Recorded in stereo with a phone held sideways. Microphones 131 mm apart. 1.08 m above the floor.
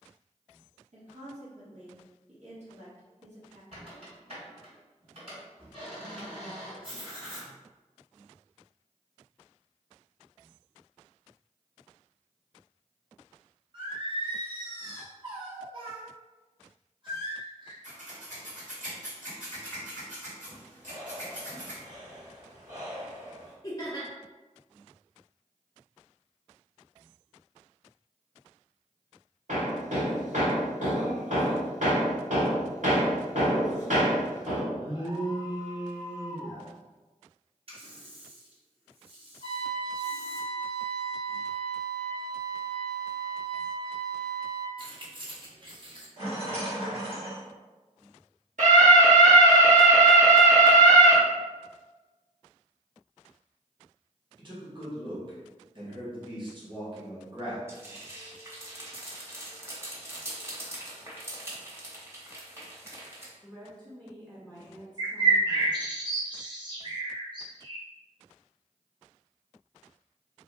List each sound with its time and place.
0.9 s a woman speaking: 60° right (ahead or behind), 1.2 m
3.7 s a squeak: 55° right (ahead or behind), 1.9 m
6.8 s writing: 45° right (ahead or behind), 1.5 m
13.7 s singing: 35° right (ahead or behind), 1.3 m
17.8 s scissors: 80° right, 1.9 m
20.8 s breathing: 25° right (ahead or behind), 1.6 m
23.6 s laughter: 30° left (ahead or behind), 0.8 m
29.5 s hammering: 70° right (ahead or behind), 1.2 m
34.7 s an alarm: 35° right (ahead or behind), 0.9 m
37.7 s a running tap: 45° right (ahead or behind), 1.0 m
39.4 s a trumpet: 35° left (ahead or behind), 1.0 m
44.8 s keys jangling: 40° right (ahead or behind), 0.8 m
46.2 s a rattle: 50° right (ahead or behind), 1.4 m
48.6 s a scream: 75° right (ahead or behind), 1.9 m
54.4 s a man speaking: 35° right (ahead or behind), 1.3 m
57.7 s frying: 20° right (ahead or behind), 1.0 m
63.4 s a woman speaking: 30° right (ahead or behind), 1.1 m
65.0 s a bird: 35° right (ahead or behind), 0.7 m